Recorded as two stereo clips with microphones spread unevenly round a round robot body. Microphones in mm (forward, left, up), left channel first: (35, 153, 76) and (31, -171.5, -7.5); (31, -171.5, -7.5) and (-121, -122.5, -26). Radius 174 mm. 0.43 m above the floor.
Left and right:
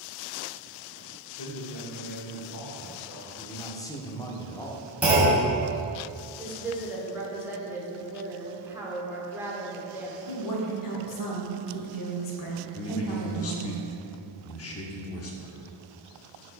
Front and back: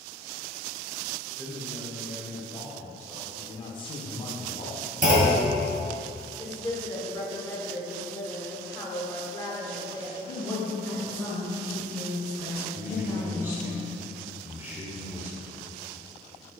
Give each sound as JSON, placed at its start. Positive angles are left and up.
{"t": 1.4, "sound": "a man speaking", "azimuth_deg": 75, "distance_m": 1.3}
{"t": 3.4, "sound": "a man speaking", "azimuth_deg": -10, "distance_m": 0.8}
{"t": 5.0, "sound": "a clunk", "azimuth_deg": -170, "distance_m": 1.8}
{"t": 6.4, "sound": "a woman speaking", "azimuth_deg": -65, "distance_m": 1.2}
{"t": 10.3, "sound": "a woman speaking", "azimuth_deg": 70, "distance_m": 1.5}
{"t": 12.8, "sound": "a man speaking", "azimuth_deg": 105, "distance_m": 1.0}